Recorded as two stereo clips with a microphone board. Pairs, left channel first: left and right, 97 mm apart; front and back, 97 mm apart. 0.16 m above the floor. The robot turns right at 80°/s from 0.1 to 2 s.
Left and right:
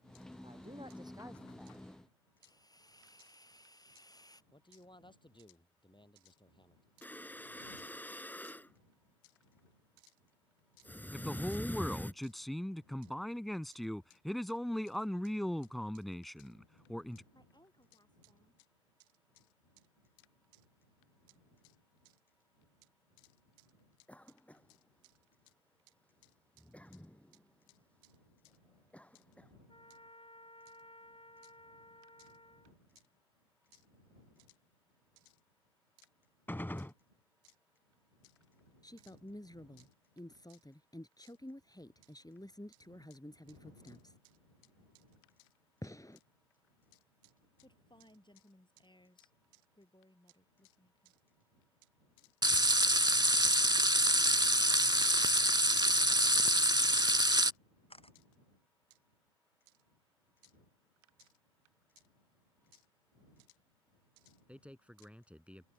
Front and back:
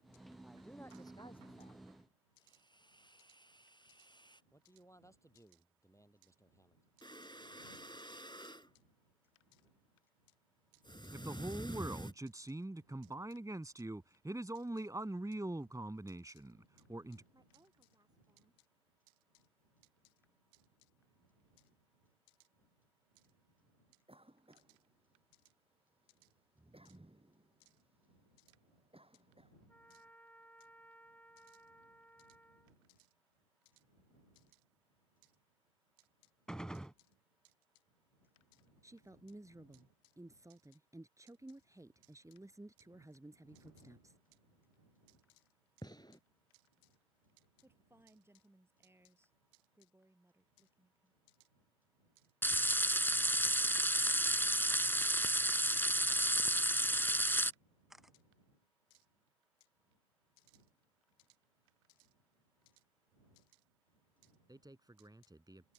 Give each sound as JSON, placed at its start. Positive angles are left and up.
{"t": 0.4, "sound": "a man speaking", "azimuth_deg": -100}
{"t": 2.4, "sound": "a hiss", "azimuth_deg": 40}
{"t": 4.5, "sound": "a man speaking", "azimuth_deg": 60}
{"t": 7.0, "sound": "breathing", "azimuth_deg": 20}
{"t": 11.1, "sound": "a man speaking", "azimuth_deg": 175}
{"t": 17.3, "sound": "a woman speaking", "azimuth_deg": 130}
{"t": 24.1, "sound": "a cough", "azimuth_deg": 165}
{"t": 29.7, "sound": "a trumpet", "azimuth_deg": 75}
{"t": 36.5, "sound": "a gunshot", "azimuth_deg": 70}
{"t": 38.8, "sound": "a woman speaking", "azimuth_deg": 130}
{"t": 45.8, "sound": "a gunshot", "azimuth_deg": 40}
{"t": 47.6, "sound": "a woman speaking", "azimuth_deg": 120}
{"t": 52.4, "sound": "frying", "azimuth_deg": -65}
{"t": 57.9, "sound": "a camera shutter", "azimuth_deg": 95}
{"t": 64.5, "sound": "a man speaking", "azimuth_deg": -160}